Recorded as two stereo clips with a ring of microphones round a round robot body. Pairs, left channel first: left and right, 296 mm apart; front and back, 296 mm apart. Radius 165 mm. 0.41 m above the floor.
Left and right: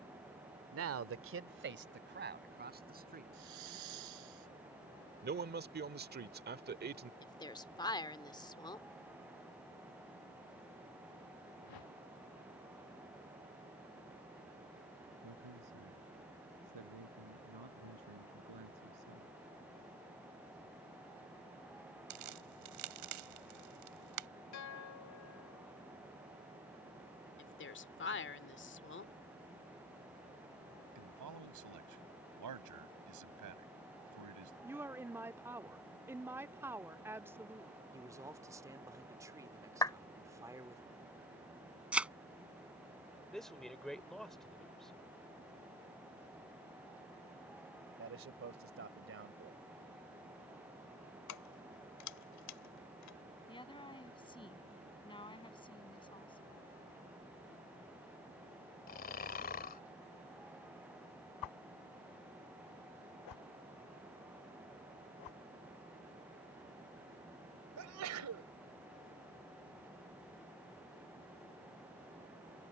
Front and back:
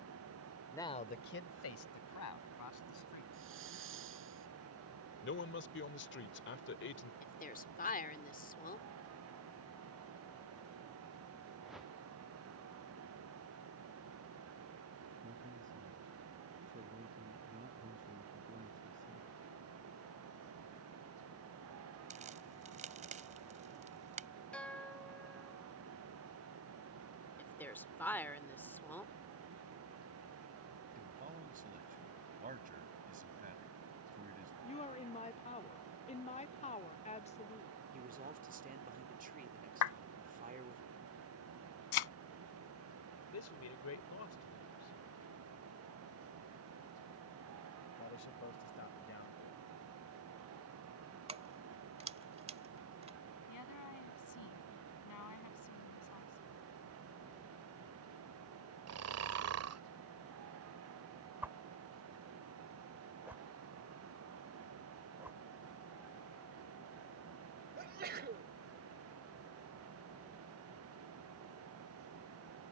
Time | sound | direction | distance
0.7 | a man speaking | 80° right | ?
3.3 | a hiss | 125° right | ?
5.2 | a man speaking | 40° right | ?
7.2 | a woman speaking | 25° left | ?
11.6 | a whoosh | 90° left | ?
15.2 | a man speaking | 110° right | ?
22.1 | a crack | 115° right | ?
24.5 | a guitar | 85° left | ?
27.4 | a woman speaking | 80° left | ?
30.9 | a man speaking | 115° right | ?
34.6 | a woman speaking | 20° right | ?
37.9 | a man speaking | 160° right | ?
39.8 | a clap | 15° left | ?
41.9 | a thud | 5° right | ?
43.3 | a man speaking | straight ahead | ?
48.0 | a man speaking | 50° right | ?
51.3 | keys jangling | 110° left | ?
53.5 | a woman speaking | 15° left | ?
58.9 | snoring | 150° left | ?
61.4 | a whoosh | 95° left | ?
67.8 | a sneeze | 120° right | ?